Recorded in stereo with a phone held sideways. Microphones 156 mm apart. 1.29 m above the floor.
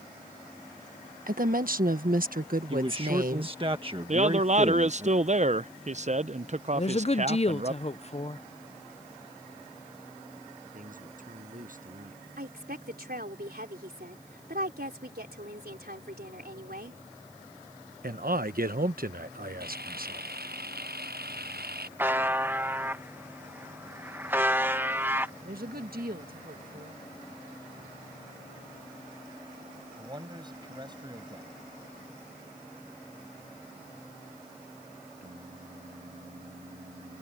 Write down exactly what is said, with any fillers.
At the mention of Mister Goodwood's he was short name, in stature, the other ladder is still there, he said, and took off There's his cap. There's a good deal to hope for. Things will turn loose tonight. I expect the trail will be heavy, he said, but I guess we'd get to Lindsay in time for dinner anyway. And I get home tonight, I ask myself. There's a good deal to hope for. The wonders of terrestrial life.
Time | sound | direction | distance
1.3 | a woman speaking | 65° right (ahead or behind) | ?
2.7 | a man speaking | 35° right (ahead or behind) | ?
4.1 | a man speaking | 50° right (ahead or behind) | ?
6.7 | a woman speaking | 40° left (ahead or behind) | ?
10.7 | a man speaking | 60° right (ahead or behind) | ?
12.4 | a woman speaking | 80° right | ?
18.0 | a man speaking | 70° right (ahead or behind) | ?
19.6 | a camera shutter | 85° right | ?
22.0 | a buzzer | 15° right (ahead or behind) | ?
25.4 | a woman speaking | 70° right (ahead or behind) | ?
30.0 | a man speaking | 30° right (ahead or behind) | ?
35.2 | singing | 85° right | ?